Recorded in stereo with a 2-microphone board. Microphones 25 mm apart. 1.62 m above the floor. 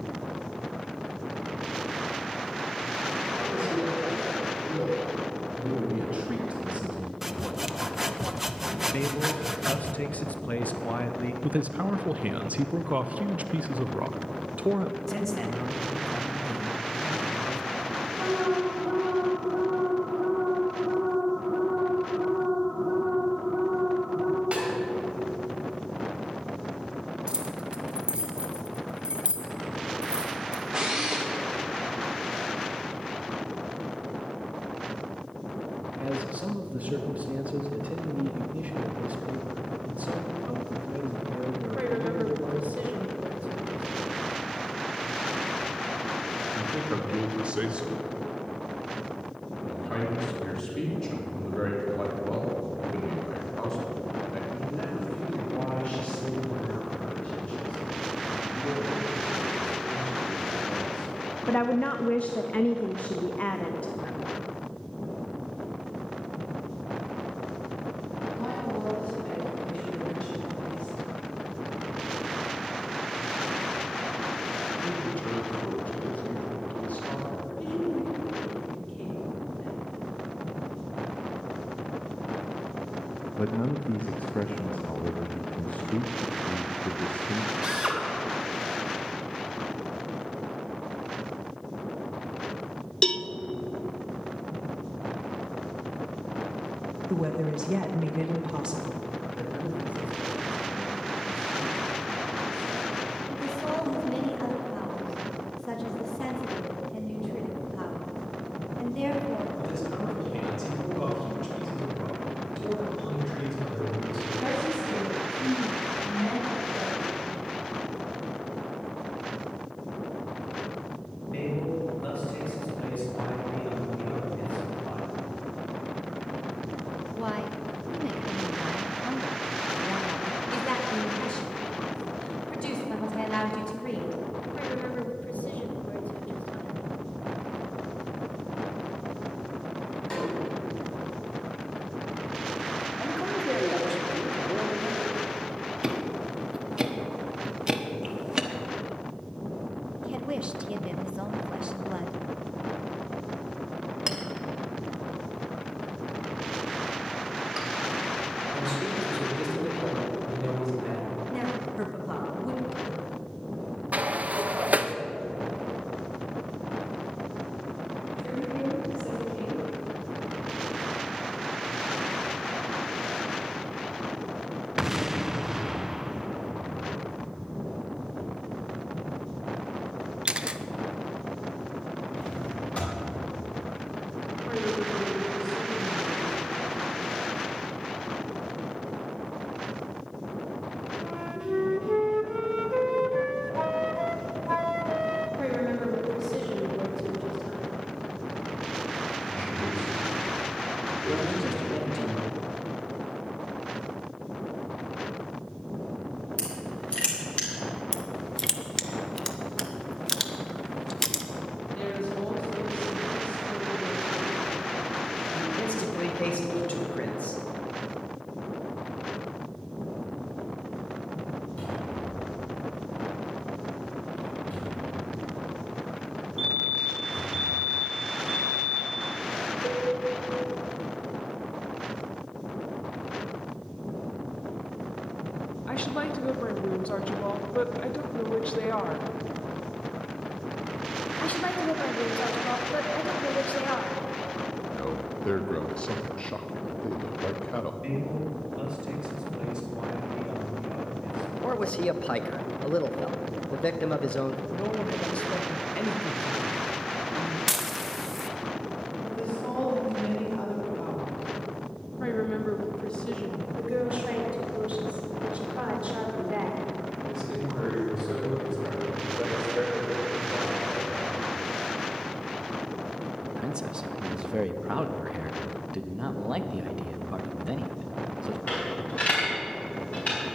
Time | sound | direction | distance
3.3 | a man speaking | 40° right (ahead or behind) | 3.5 m
5.6 | a man speaking | 50° right (ahead or behind) | 3 m
7.2 | sawing | 15° right (ahead or behind) | 0.8 m
8.9 | a man speaking | 80° left | 0.9 m
11.4 | a man speaking | 70° right (ahead or behind) | 0.5 m
15.1 | a man speaking | 15° left (ahead or behind) | 1.8 m
18.2 | an alarm | 40° right (ahead or behind) | 4 m
24.5 | a snare drum | 45° right (ahead or behind) | 3.5 m
27.3 | keys jangling | 35° right (ahead or behind) | 1.3 m
30.7 | a drill | 15° right (ahead or behind) | 3.5 m
36.0 | a man speaking | 80° right | 0.9 m
41.8 | a woman speaking | 80° right | 1.5 m
46.5 | a man speaking | 45° right (ahead or behind) | 1.4 m
49.6 | a man speaking | 25° left (ahead or behind) | 3 m
54.5 | a man speaking | 55° left (ahead or behind) | 3.5 m
61.5 | a woman speaking | 60° left (ahead or behind) | 0.6 m
68.3 | a woman speaking | 60° left (ahead or behind) | 4.5 m
74.8 | a man speaking | 80° left | 2 m
77.6 | a woman speaking | 55° left (ahead or behind) | 4 m
83.4 | a man speaking | 75° left (ahead or behind) | 0.6 m
87.6 | a drill | 25° right (ahead or behind) | 2.5 m
93.0 | a cowbell | 25° left (ahead or behind) | 0.6 m
97.1 | a woman speaking | 30° right (ahead or behind) | 0.9 m
99.3 | a man speaking | 70° right (ahead or behind) | 1.6 m
103.3 | a woman speaking | 20° left (ahead or behind) | 2.5 m
109.6 | a man speaking | 15° left (ahead or behind) | 5.5 m
114.4 | a woman speaking | 50° left (ahead or behind) | 5 m
121.3 | a man speaking | 75° left (ahead or behind) | 5 m
127.2 | a woman speaking | 15° right (ahead or behind) | 0.6 m
130.5 | a woman speaking | 40° left (ahead or behind) | 2 m
134.6 | a woman speaking | 85° left | 1.5 m
140.1 | a snare drum | 30° left (ahead or behind) | 5.5 m
143.0 | a man speaking | 5° left (ahead or behind) | 1.9 m
145.8 | ticking | 25° right (ahead or behind) | 1.1 m
150.0 | a woman speaking | 45° right (ahead or behind) | 0.8 m
154.1 | a clink | 20° right (ahead or behind) | 1.7 m
158.5 | a man speaking | centre (ahead or behind) | 5 m
161.3 | a woman speaking | centre (ahead or behind) | 2 m
163.9 | a sliding door | 85° right | 0.8 m
168.2 | a woman speaking | 50° left (ahead or behind) | 6 m
174.8 | an explosion | 15° right (ahead or behind) | 0.6 m
180.2 | a camera shutter | 35° right (ahead or behind) | 0.5 m
182.1 | a drawer | 60° left (ahead or behind) | 3.5 m
184.5 | a woman speaking | 25° left (ahead or behind) | 4.5 m
191.0 | a flute | 30° right (ahead or behind) | 0.8 m
195.4 | a woman speaking | 5° right (ahead or behind) | 1.6 m
199.2 | a man speaking | 80° left | 5.5 m
201.1 | a man speaking | 25° left (ahead or behind) | 2 m
206.4 | crushing | 55° left (ahead or behind) | 3.5 m
207.9 | crushing | 15° left (ahead or behind) | 0.8 m
211.7 | a woman speaking | 55° left (ahead or behind) | 3 m
215.3 | a man speaking | 65° left (ahead or behind) | 2 m
221.6 | a cupboard door | 80° left | 6 m
226.4 | a fire alarm | 5° right (ahead or behind) | 5.5 m
229.6 | dishes clattering | 50° left (ahead or behind) | 1.4 m
235.7 | a woman speaking | 55° left (ahead or behind) | 0.8 m
241.2 | a woman speaking | 70° left (ahead or behind) | 1.3 m
244.7 | a man speaking | 40° left (ahead or behind) | 0.6 m
247.8 | a man speaking | 30° right (ahead or behind) | 3.5 m
251.4 | a man speaking | 55° left (ahead or behind) | 0.6 m
254.5 | a man speaking | 55° left (ahead or behind) | 1.0 m
257.5 | dishes clattering | centre (ahead or behind) | 0.9 m
259.0 | a woman speaking | 60° left (ahead or behind) | 3.5 m
262.0 | a woman speaking | 40° left (ahead or behind) | 0.8 m
263.6 | a woman speaking | 55° right (ahead or behind) | 2.5 m
267.1 | a man speaking | 15° right (ahead or behind) | 5 m
273.2 | a man speaking | 40° right (ahead or behind) | 0.9 m
278.5 | a dropped coin | 70° left (ahead or behind) | 5 m